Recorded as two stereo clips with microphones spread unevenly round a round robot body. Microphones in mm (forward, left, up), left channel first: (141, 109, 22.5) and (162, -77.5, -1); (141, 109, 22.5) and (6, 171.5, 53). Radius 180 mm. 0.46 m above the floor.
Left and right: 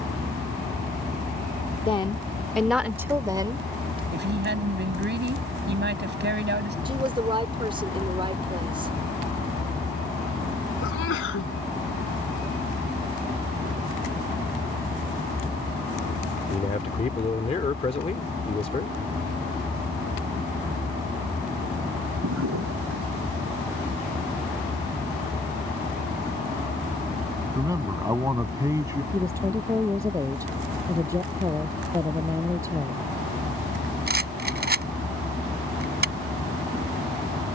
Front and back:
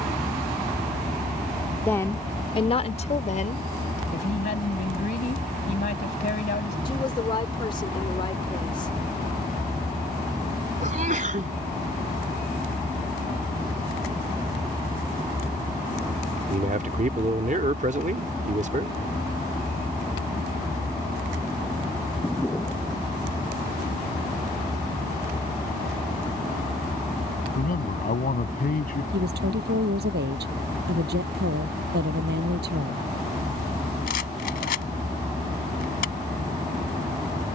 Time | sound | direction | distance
1.8 | a woman speaking | 40° left | ?
4.1 | a woman speaking | 65° right | ?
6.8 | a woman speaking | 40° right | ?
10.8 | a sneeze | 125° left | ?
16.5 | a man speaking | 155° left | ?
22.2 | a drawer | 105° right | ?
27.6 | a man speaking | 10° right | ?
29.1 | a woman speaking | 165° right | ?
34.1 | a rattle | 50° right | ?